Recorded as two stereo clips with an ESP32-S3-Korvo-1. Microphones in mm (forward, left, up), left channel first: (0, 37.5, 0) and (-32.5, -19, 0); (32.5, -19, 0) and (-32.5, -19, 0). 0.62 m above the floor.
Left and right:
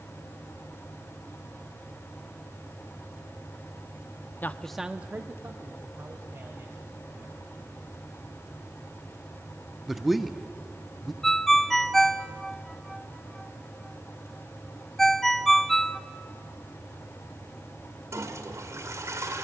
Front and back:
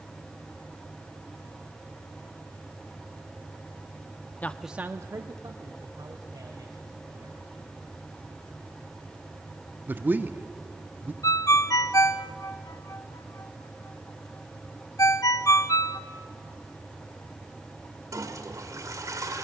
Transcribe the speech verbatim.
Doctor Silence heard the fucking But we... we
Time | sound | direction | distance
4.4 | a man speaking | 35° left | 0.6 m
9.9 | a man speaking | 155° left | 0.9 m
11.2 | a ringtone | 25° right | 0.6 m
18.1 | a toilet flushing | 155° right | 2.0 m